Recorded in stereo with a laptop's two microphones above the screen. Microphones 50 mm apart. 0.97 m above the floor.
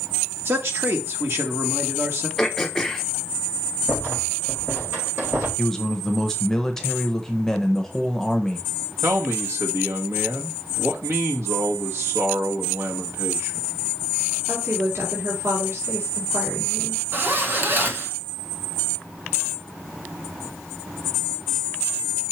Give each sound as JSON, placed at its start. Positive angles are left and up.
{"t": 0.5, "sound": "a man speaking", "side_deg": -55, "distance_m": 1.5}
{"t": 2.4, "sound": "throat clearing", "side_deg": 5, "distance_m": 0.6}
{"t": 3.9, "sound": "a rattle", "side_deg": -80, "distance_m": 3.5}
{"t": 5.6, "sound": "a man speaking", "side_deg": 5, "distance_m": 0.9}
{"t": 9.0, "sound": "a man speaking", "side_deg": -60, "distance_m": 1.6}
{"t": 14.5, "sound": "a woman speaking", "side_deg": -70, "distance_m": 2.5}
{"t": 17.1, "sound": "a zipper", "side_deg": -45, "distance_m": 1.0}